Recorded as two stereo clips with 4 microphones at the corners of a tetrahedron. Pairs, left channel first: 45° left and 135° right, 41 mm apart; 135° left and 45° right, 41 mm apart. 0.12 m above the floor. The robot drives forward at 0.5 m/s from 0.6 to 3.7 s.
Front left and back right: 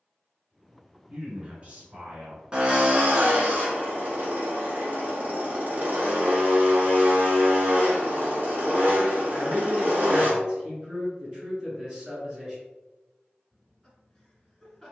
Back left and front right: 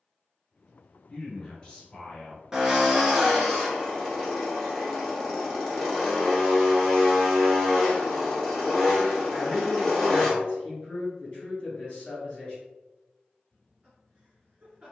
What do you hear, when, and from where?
1.1 s a man speaking: 155° right, 1.2 m; by 2.4 s 170° right, 1.6 m
2.5 s a drill: 95° right, 1.0 m; by 10.3 s 145° right, 1.2 m
9.3 s a man speaking: 165° left, 1.9 m
13.5 s laughter: 45° right, 1.6 m